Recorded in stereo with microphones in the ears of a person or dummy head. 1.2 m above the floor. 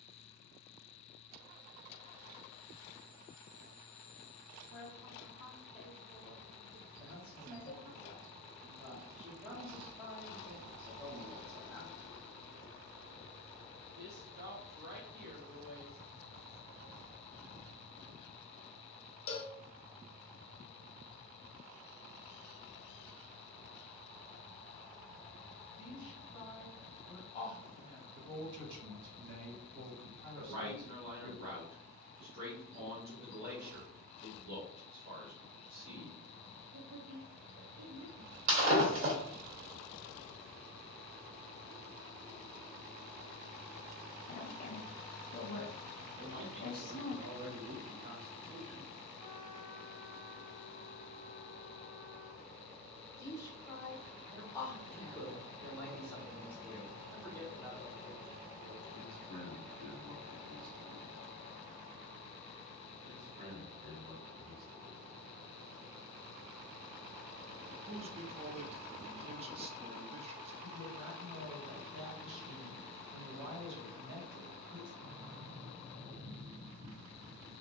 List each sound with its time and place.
4.7 s a woman speaking: centre (ahead or behind), 0.9 m
7.0 s a man speaking: 5° right (ahead or behind), 1.0 m
13.9 s a woman speaking: 55° right (ahead or behind), 1.1 m
19.3 s a cowbell: 35° left (ahead or behind), 0.7 m
25.8 s a woman speaking: 30° left (ahead or behind), 1.5 m
28.1 s a man speaking: 70° right (ahead or behind), 1.5 m
30.4 s a man speaking: 35° right (ahead or behind), 1.5 m
36.7 s a woman speaking: 70° right (ahead or behind), 1.1 m
38.5 s breaking glass: 40° right (ahead or behind), 0.9 m
44.3 s a woman speaking: 55° left (ahead or behind), 0.8 m
46.2 s a man speaking: 35° right (ahead or behind), 1.0 m
49.2 s a trumpet: 70° right (ahead or behind), 1.0 m
53.2 s a woman speaking: 15° left (ahead or behind), 0.9 m
54.8 s a man speaking: 10° left (ahead or behind), 1.3 m
57.1 s a man speaking: 15° left (ahead or behind), 1.2 m
59.0 s a man speaking: 70° right (ahead or behind), 1.1 m
63.0 s a man speaking: 30° right (ahead or behind), 1.8 m
67.7 s a man speaking: 35° right (ahead or behind), 0.5 m
70.6 s a woman speaking: 30° right (ahead or behind), 1.9 m
75.0 s a sliding door: 30° right (ahead or behind), 1.8 m